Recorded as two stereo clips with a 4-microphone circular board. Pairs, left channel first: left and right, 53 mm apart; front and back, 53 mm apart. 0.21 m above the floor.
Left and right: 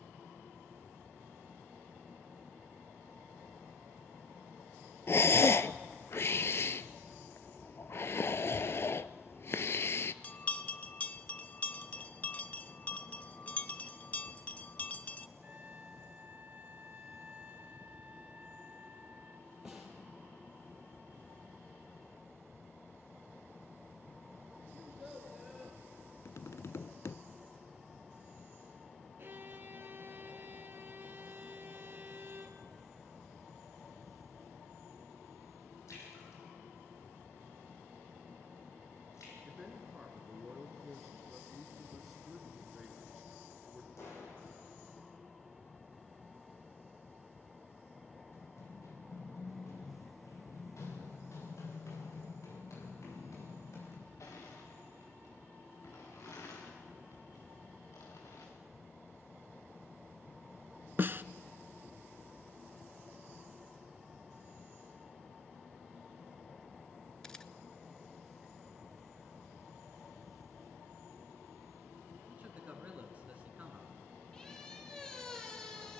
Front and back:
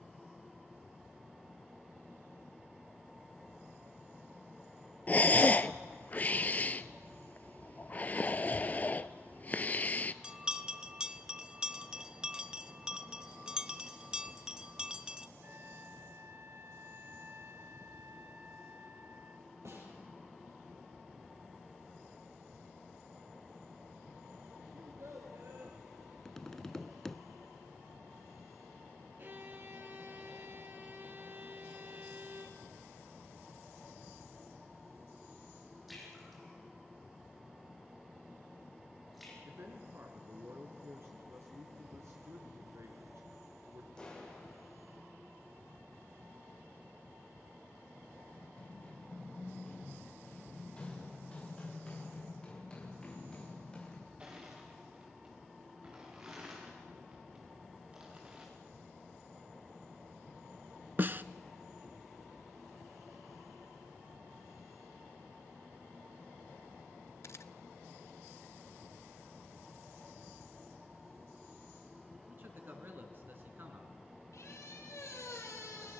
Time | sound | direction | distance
5.1 | breathing | 55° left | 0.6 m
10.2 | a bell | 120° left | 0.6 m
15.4 | a trumpet | 145° right | 1.3 m
19.6 | a snare drum | 170° right | 7 m
24.7 | a child speaking | straight behind | 2.5 m
26.2 | tapping | 80° left | 0.5 m
29.2 | a violin | 135° right | 1.9 m
35.9 | a splash | 90° left | 7 m
39.5 | a man speaking | 175° right | 2.5 m
44.0 | a clap | 75° left | 8.5 m
48.3 | running footsteps | 70° left | 5.5 m
54.2 | crushing | 110° left | 5 m
61.0 | a snare drum | 135° right | 0.6 m
67.2 | a camera shutter | 15° left | 0.7 m
72.3 | a man speaking | 145° right | 3 m
74.3 | a squeak | 15° left | 3.5 m